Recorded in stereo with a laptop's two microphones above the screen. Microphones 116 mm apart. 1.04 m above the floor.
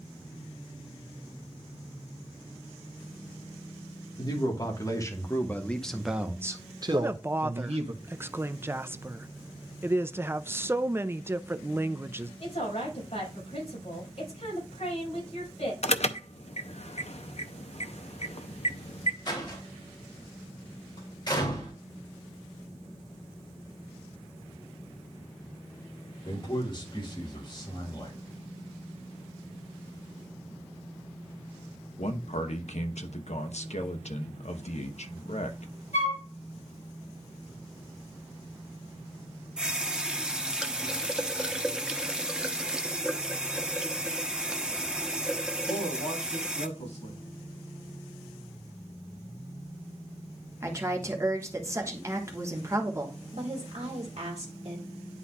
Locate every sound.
4.2 s a man speaking: 40° left (ahead or behind), 1.5 m; by 7.9 s 65° right (ahead or behind), 1.2 m
6.9 s a woman speaking: 20° right (ahead or behind), 0.5 m
12.4 s a woman speaking: 65° left (ahead or behind), 4.5 m
15.8 s an alarm: 65° left (ahead or behind), 0.6 m
19.3 s a door slam: 40° left (ahead or behind), 2.5 m
26.2 s a man speaking: 45° left (ahead or behind), 3.5 m
32.0 s a man speaking: 75° left (ahead or behind), 0.9 m
35.9 s a flute: 80° left, 4 m
39.6 s a running tap: 5° right (ahead or behind), 0.9 m
45.7 s a man speaking: 65° left (ahead or behind), 5.5 m
50.6 s a woman speaking: 25° right (ahead or behind), 1.3 m
53.3 s a woman speaking: 60° right (ahead or behind), 1.8 m